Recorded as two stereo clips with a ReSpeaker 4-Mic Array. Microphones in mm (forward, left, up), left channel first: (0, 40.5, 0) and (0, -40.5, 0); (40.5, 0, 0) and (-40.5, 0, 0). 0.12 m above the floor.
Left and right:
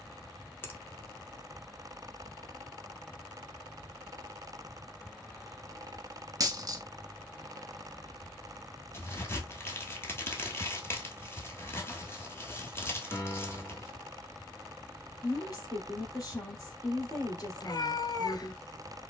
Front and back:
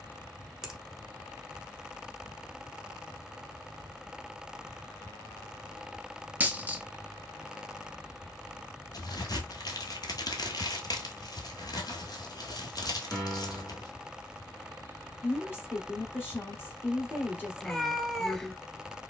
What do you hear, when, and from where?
0.6 s a finger snap: 105° left, 0.9 m
6.4 s a dropped coin: 120° right, 0.8 m
8.9 s a crack: 30° left, 1.1 m
13.1 s a piano: 70° left, 1.9 m
15.2 s a woman speaking: 55° left, 1.8 m
17.6 s a cat meowing: 85° left, 0.5 m